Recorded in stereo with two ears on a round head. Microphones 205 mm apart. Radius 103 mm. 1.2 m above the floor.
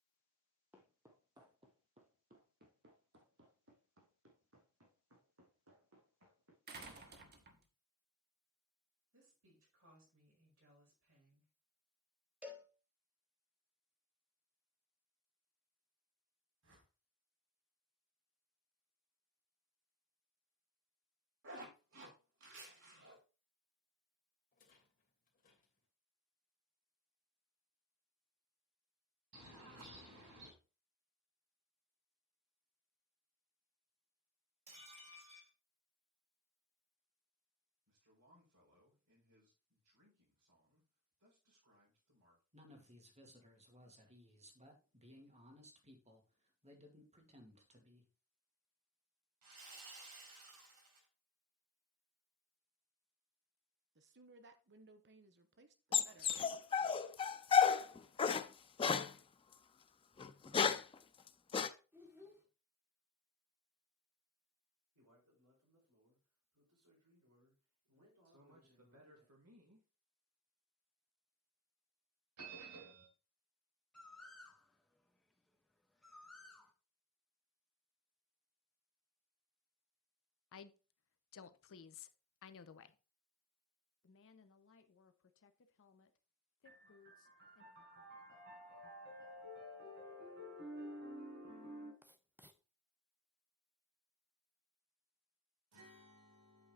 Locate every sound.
0.7 s footsteps: 5° right (ahead or behind), 1.9 m; by 6.6 s 65° right (ahead or behind), 3.5 m
6.7 s a door slam: 45° right (ahead or behind), 1.2 m
9.1 s a woman speaking: 65° right (ahead or behind), 5 m
12.4 s a cowbell: 5° right (ahead or behind), 1.1 m
16.6 s a whoosh: 55° right (ahead or behind), 3 m
21.4 s a zipper: 60° right (ahead or behind), 5 m
24.5 s a rattle: 40° left (ahead or behind), 2.5 m
29.3 s a bird: 85° right, 5.5 m
34.7 s dishes clattering: 30° right (ahead or behind), 2.5 m
37.9 s a man speaking: 75° right (ahead or behind), 4.5 m
42.5 s a man speaking: 30° right (ahead or behind), 2 m
49.4 s sawing: 85° right, 4 m
54.0 s a woman speaking: 50° right (ahead or behind), 0.8 m
55.9 s a dog barking: 25° left (ahead or behind), 0.6 m
61.9 s a child speaking: 10° right (ahead or behind), 1.9 m
65.0 s a man speaking: 75° right (ahead or behind), 5 m
68.2 s a man speaking: 70° right (ahead or behind), 1.8 m
72.4 s a bell: 75° right (ahead or behind), 2.5 m
73.9 s a bird: 5° left (ahead or behind), 1.2 m
80.5 s a woman speaking: 65° left (ahead or behind), 0.8 m
84.0 s a woman speaking: 60° left (ahead or behind), 0.8 m
86.7 s a piano: 50° right (ahead or behind), 5 m
92.0 s writing: 10° right (ahead or behind), 0.7 m
95.7 s a guitar: 80° right, 4 m